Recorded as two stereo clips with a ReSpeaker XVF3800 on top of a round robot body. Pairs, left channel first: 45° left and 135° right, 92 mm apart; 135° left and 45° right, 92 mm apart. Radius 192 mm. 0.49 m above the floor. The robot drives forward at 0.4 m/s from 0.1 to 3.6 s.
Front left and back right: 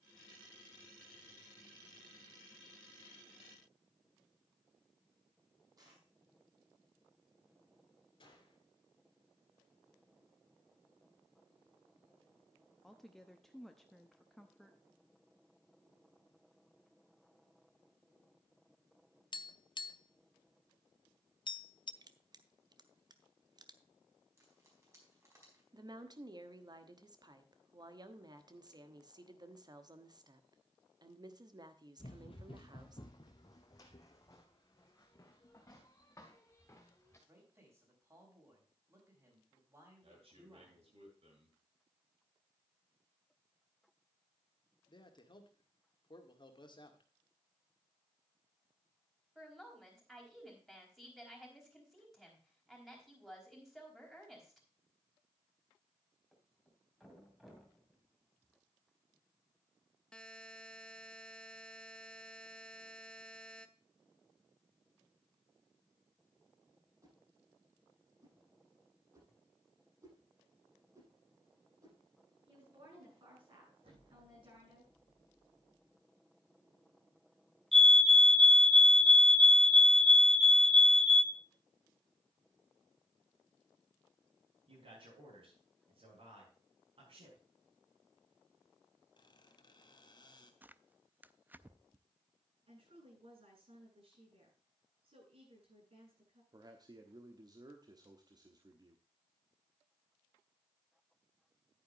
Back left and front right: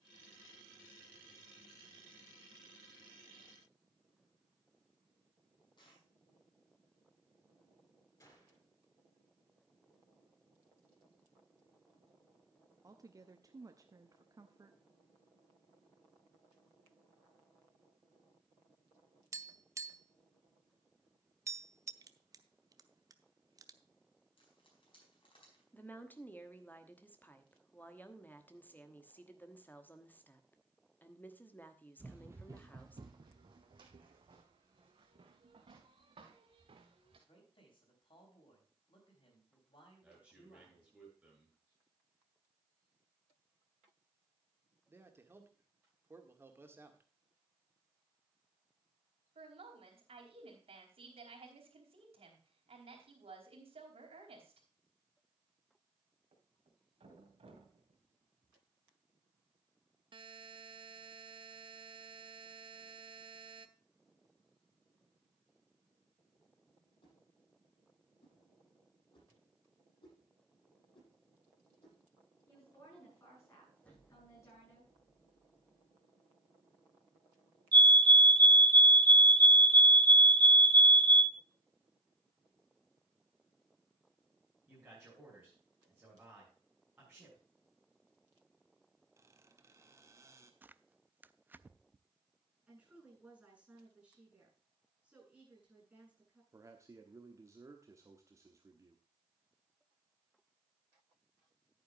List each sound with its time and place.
5.8 s a dropped coin: 175° left, 4.5 m
8.2 s a gunshot: 80° left, 3.5 m
12.8 s a woman speaking: 40° right, 1.1 m
19.3 s tapping: 10° left, 0.6 m
22.0 s crushing: 95° right, 0.9 m
24.4 s frying: 165° left, 4.5 m
25.7 s a woman speaking: 160° right, 1.5 m
32.0 s running footsteps: 35° left, 0.6 m; by 37.2 s 20° right, 3 m
37.3 s a man speaking: 165° left, 5.5 m
40.0 s a man speaking: 120° right, 8 m
44.9 s a man speaking: 20° left, 1.9 m
49.4 s a woman speaking: 45° right, 4 m
56.3 s a thud: 45° right, 2.5 m
60.1 s a buzzer: 35° right, 0.9 m
67.0 s a whoosh: 170° left, 7 m
72.5 s a woman speaking: 165° right, 6.5 m
73.8 s an explosion: 150° right, 6 m
77.7 s a fire alarm: 45° right, 2.5 m
84.7 s a man speaking: 125° right, 7 m
89.2 s a squeak: 10° left, 1.4 m
90.6 s tearing paper: 90° right, 0.7 m
92.7 s a woman speaking: 120° right, 8.5 m
96.5 s a man speaking: 100° right, 1.2 m